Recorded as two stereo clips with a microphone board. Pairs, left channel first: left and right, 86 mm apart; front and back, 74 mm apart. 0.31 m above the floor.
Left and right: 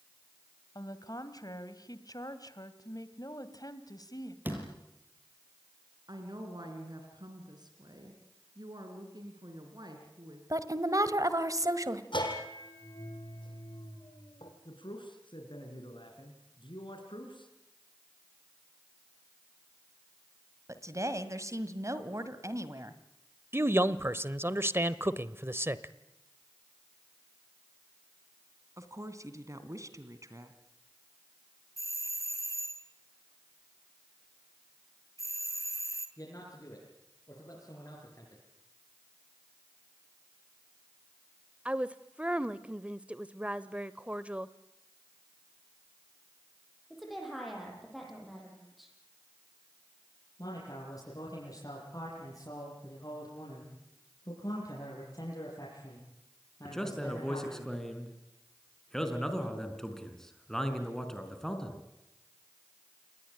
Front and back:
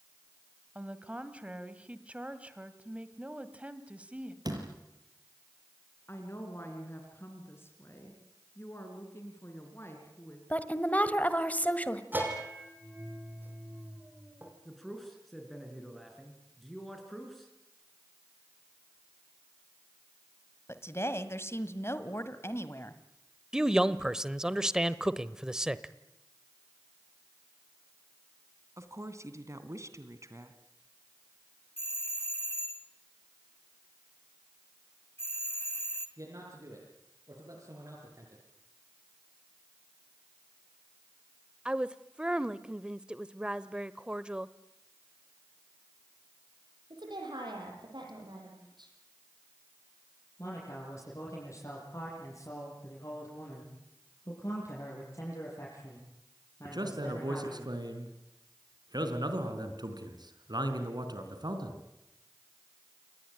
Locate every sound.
0.8 s a woman speaking: 110° left, 2 m
4.5 s a door slam: 155° right, 5.5 m
6.1 s a woman speaking: 55° right, 4 m
10.5 s a woman speaking: 60° right, 1.5 m
12.1 s a bell: 115° left, 5.5 m
14.7 s a man speaking: 85° left, 5 m
20.7 s a woman speaking: 45° right, 1.8 m
23.5 s a man speaking: 110° right, 1.0 m
28.8 s a woman speaking: 140° right, 2.5 m
31.8 s a doorbell: 50° left, 2.5 m
36.2 s a man speaking: 145° left, 7 m
41.6 s a woman speaking: 135° right, 0.9 m
46.9 s a woman speaking: straight behind, 9.5 m
50.4 s a man speaking: 45° left, 9 m
56.6 s a man speaking: 175° left, 4.5 m